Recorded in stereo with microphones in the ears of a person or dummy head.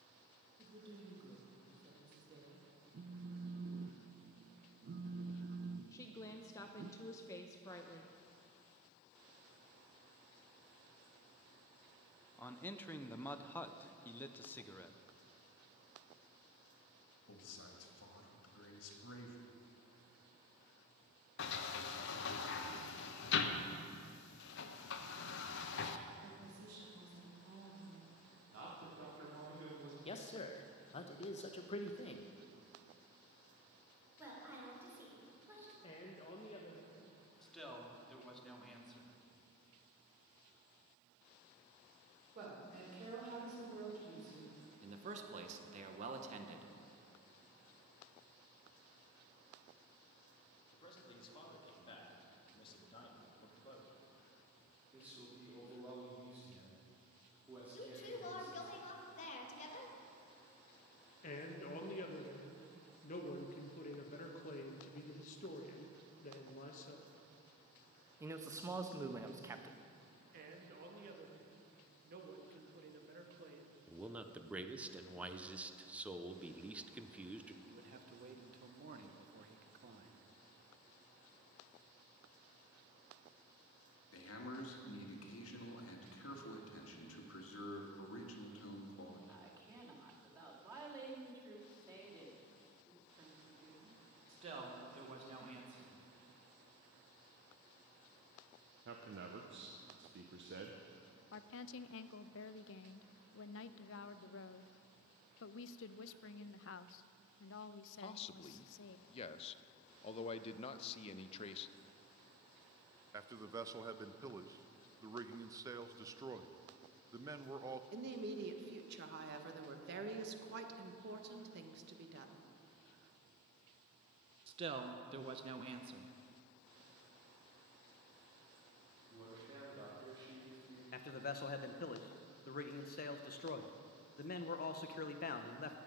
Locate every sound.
0.6 s a woman speaking: 20° right (ahead or behind), 2 m
2.9 s a phone buzzing: 50° right (ahead or behind), 0.6 m
5.9 s a woman speaking: 20° left (ahead or behind), 0.7 m
12.4 s a man speaking: 15° left (ahead or behind), 0.7 m
17.3 s a man speaking: 75° left (ahead or behind), 1.9 m
21.4 s a sliding door: 70° left (ahead or behind), 0.8 m
26.2 s a woman speaking: 75° right (ahead or behind), 2.5 m
28.5 s a man speaking: 85° right, 2.5 m
30.1 s a man speaking: 30° left (ahead or behind), 0.8 m
34.2 s a woman speaking: 10° right (ahead or behind), 4 m
35.8 s a man speaking: 35° left (ahead or behind), 1.2 m
37.4 s a woman speaking: 5° left (ahead or behind), 2.5 m
42.4 s a woman speaking: 50° right (ahead or behind), 3.5 m
44.8 s a man speaking: 35° right (ahead or behind), 0.9 m
50.7 s a man speaking: 35° left (ahead or behind), 2 m
54.9 s a man speaking: 10° right (ahead or behind), 3 m
57.7 s a woman speaking: 45° left (ahead or behind), 2 m
61.2 s a man speaking: 50° left (ahead or behind), 1.1 m
68.2 s a man speaking: 20° right (ahead or behind), 0.8 m
70.3 s a man speaking: 50° right (ahead or behind), 1.9 m
73.9 s a man speaking: 5° right (ahead or behind), 0.5 m
77.7 s a man speaking: 45° right (ahead or behind), 0.8 m
84.1 s a man speaking: 85° left, 1.7 m
89.3 s a woman speaking: 20° right (ahead or behind), 2 m
94.3 s a woman speaking: 40° right (ahead or behind), 2 m
98.8 s a man speaking: 55° right (ahead or behind), 0.7 m
101.3 s a woman speaking: 75° left (ahead or behind), 0.6 m
108.0 s a man speaking: 40° left (ahead or behind), 0.5 m
113.1 s a man speaking: 15° right (ahead or behind), 0.6 m
117.9 s a woman speaking: 55° right (ahead or behind), 1.1 m
124.5 s a woman speaking: 30° right (ahead or behind), 0.5 m
129.1 s a man speaking: 20° right (ahead or behind), 3 m
130.9 s a man speaking: 45° left (ahead or behind), 0.8 m